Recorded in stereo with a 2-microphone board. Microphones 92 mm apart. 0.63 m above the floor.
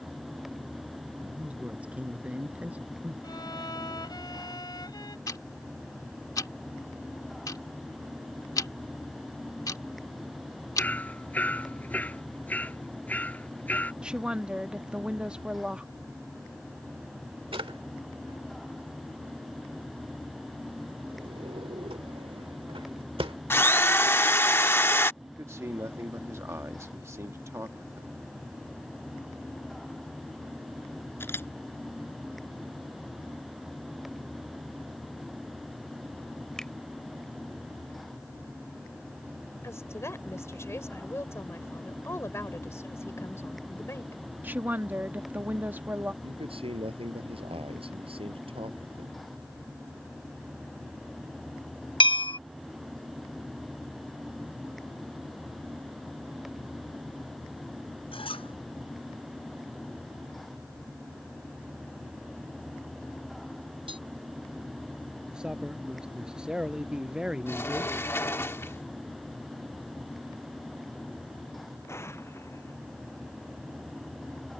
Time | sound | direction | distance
1.2 | a man speaking | 15° right (ahead or behind) | ?
3.2 | a violin | 50° left (ahead or behind) | ?
5.3 | ticking | 40° left (ahead or behind) | ?
10.8 | hammering | 20° left (ahead or behind) | ?
14.0 | a woman speaking | 10° right (ahead or behind) | ?
17.5 | a drawer | 80° right | ?
23.5 | a drill | 25° left (ahead or behind) | ?
25.2 | a man speaking | 30° right (ahead or behind) | ?
31.2 | a camera shutter | 25° left (ahead or behind) | ?
36.6 | a finger snap | 5° left (ahead or behind) | ?
39.6 | a woman speaking | 30° left (ahead or behind) | ?
44.4 | a woman speaking | 20° right (ahead or behind) | ?
46.2 | a man speaking | 85° right | ?
52.0 | a bell | 60° left (ahead or behind) | ?
58.1 | a squeak | 85° left | ?
63.9 | tapping | 70° right (ahead or behind) | ?
65.3 | a man speaking | 10° right (ahead or behind) | ?
67.5 | a sliding door | 30° left (ahead or behind) | ?
71.9 | an explosion | 30° left (ahead or behind) | ?